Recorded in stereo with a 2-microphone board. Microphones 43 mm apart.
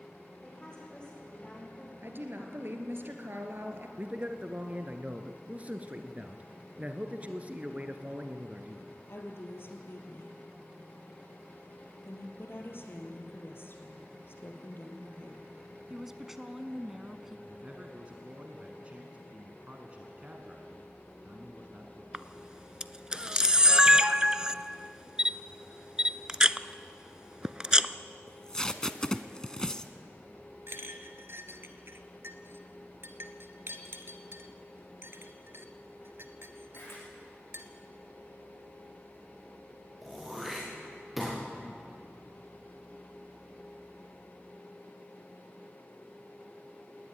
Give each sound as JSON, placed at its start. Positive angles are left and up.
{"t": 0.4, "sound": "a woman speaking", "side_deg": 25, "distance_m": 8.5}
{"t": 2.0, "sound": "a woman speaking", "side_deg": -55, "distance_m": 2.5}
{"t": 4.0, "sound": "a man speaking", "side_deg": -35, "distance_m": 1.9}
{"t": 9.1, "sound": "a woman speaking", "side_deg": 55, "distance_m": 3.5}
{"t": 15.9, "sound": "a woman speaking", "side_deg": -10, "distance_m": 1.2}
{"t": 17.5, "sound": "a man speaking", "side_deg": -30, "distance_m": 1.7}
{"t": 22.1, "sound": "a camera shutter", "side_deg": -15, "distance_m": 0.6}
{"t": 28.3, "sound": "tape being pulled", "side_deg": 15, "distance_m": 0.9}
{"t": 30.7, "sound": "a clink", "side_deg": -60, "distance_m": 1.6}
{"t": 36.7, "sound": "a camera shutter", "side_deg": 50, "distance_m": 10.0}
{"t": 40.0, "sound": "throat clearing", "side_deg": -5, "distance_m": 5.5}